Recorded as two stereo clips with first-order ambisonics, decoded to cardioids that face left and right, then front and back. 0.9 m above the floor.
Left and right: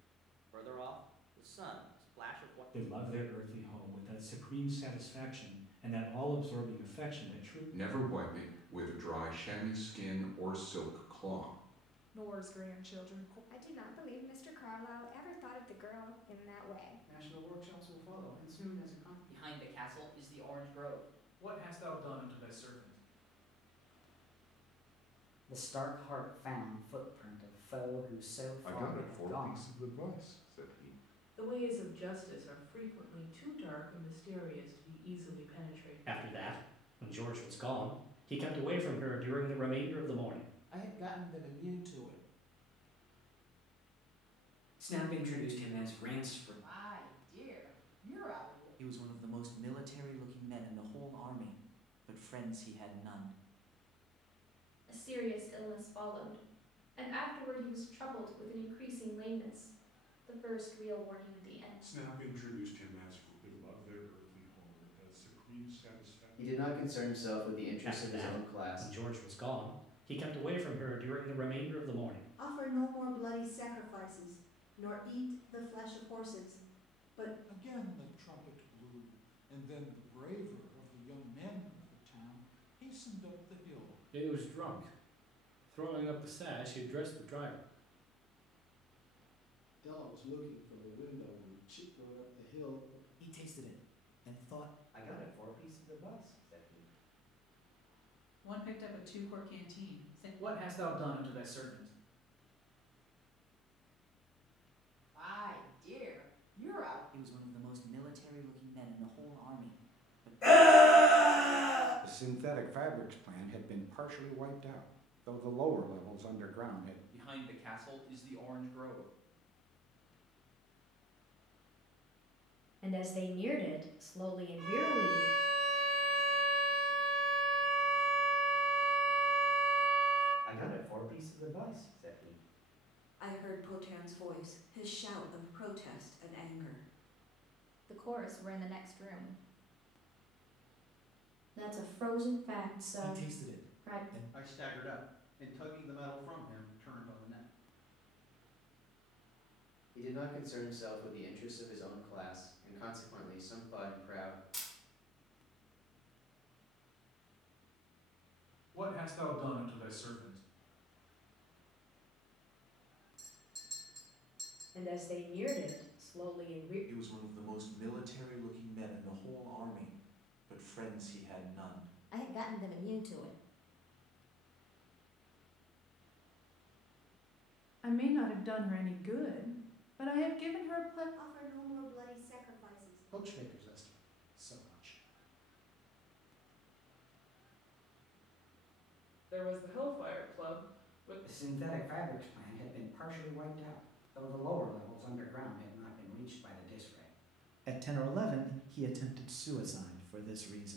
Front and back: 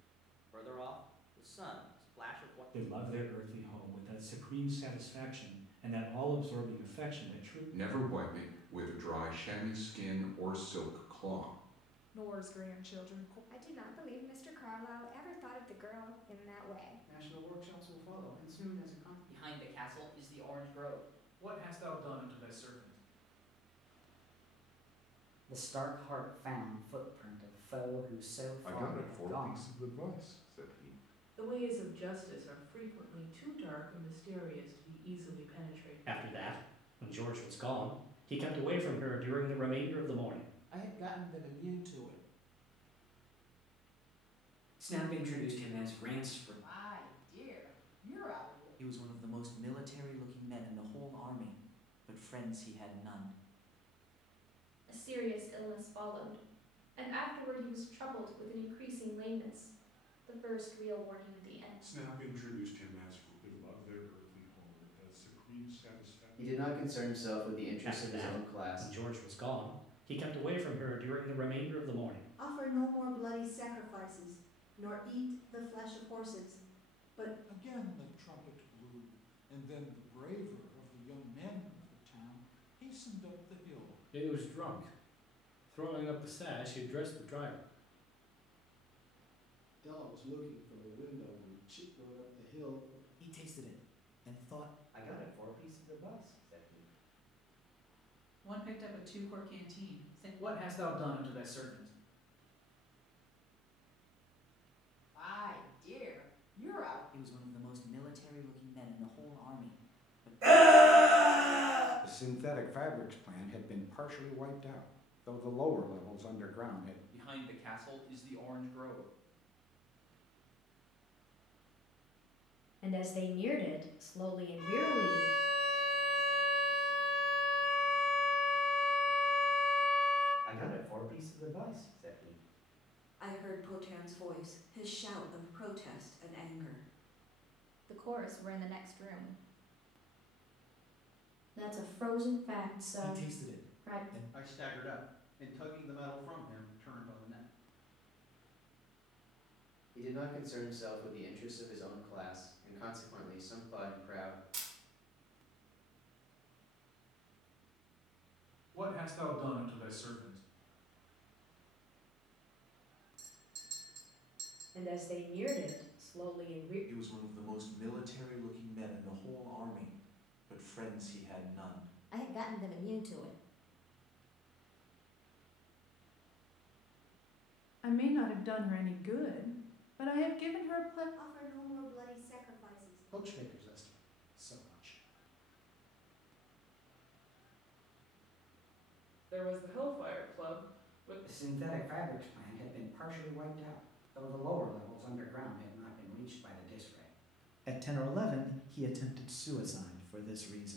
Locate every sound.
0.5 s a man speaking: 95° right, 0.7 m
2.7 s a man speaking: 165° left, 1.1 m
7.7 s a man speaking: straight behind, 1.1 m
12.1 s a woman speaking: 20° left, 0.5 m
13.5 s a woman speaking: 90° left, 0.6 m
17.1 s a man speaking: 25° left, 1.1 m
19.3 s a man speaking: 140° right, 1.1 m
21.4 s a man speaking: 130° left, 1.7 m
25.5 s a man speaking: 135° left, 1.1 m
28.6 s a man speaking: 90° left, 0.6 m
31.4 s a woman speaking: 135° left, 1.9 m
36.1 s a man speaking: 175° right, 0.7 m
40.7 s a woman speaking: 170° left, 0.7 m
44.8 s a man speaking: 105° left, 1.7 m
46.6 s a woman speaking: 25° right, 1.3 m
48.8 s a man speaking: 115° right, 0.6 m
54.9 s a woman speaking: 170° left, 1.5 m
61.8 s a man speaking: 125° left, 1.5 m
63.4 s a man speaking: 40° right, 1.0 m
66.4 s a man speaking: 110° left, 1.3 m
67.8 s a man speaking: 175° right, 0.6 m
72.4 s a woman speaking: 85° left, 1.4 m
77.5 s a woman speaking: 55° left, 0.7 m
84.1 s a man speaking: 65° right, 0.5 m
89.8 s a man speaking: 95° left, 1.2 m
93.2 s a man speaking: 65° left, 0.6 m
94.9 s a man speaking: 155° left, 1.8 m
98.4 s a woman speaking: 110° left, 1.0 m
100.4 s a man speaking: 75° right, 1.0 m
105.2 s a woman speaking: 10° right, 1.3 m
107.1 s a man speaking: 65° right, 0.5 m
110.4 s a shout: 150° left, 1.9 m
112.0 s a man speaking: 70° right, 0.5 m
117.1 s a man speaking: 170° right, 0.7 m
122.8 s a woman speaking: 10° left, 0.6 m
124.6 s a violin: 40° right, 0.8 m
130.4 s a man speaking: 120° left, 1.7 m
133.2 s a woman speaking: 75° left, 0.9 m
137.9 s a woman speaking: straight behind, 0.6 m
141.6 s a woman speaking: 120° right, 1.0 m
143.0 s a man speaking: 105° right, 0.8 m
144.3 s a man speaking: 55° left, 0.8 m
149.9 s a man speaking: 65° left, 1.2 m
154.5 s a camera shutter: 175° left, 0.7 m
158.7 s a man speaking: 135° left, 1.9 m
163.2 s a clink: straight behind, 1.1 m
164.7 s a woman speaking: 140° left, 1.7 m
166.9 s a man speaking: 120° right, 0.9 m
172.1 s a woman speaking: 65° left, 0.6 m
177.8 s a woman speaking: 25° left, 0.6 m
181.2 s a woman speaking: 120° right, 0.8 m
183.1 s a man speaking: 125° right, 0.9 m
189.3 s a woman speaking: 140° left, 1.4 m
191.2 s a man speaking: 130° left, 1.9 m
197.7 s a man speaking: 110° right, 0.6 m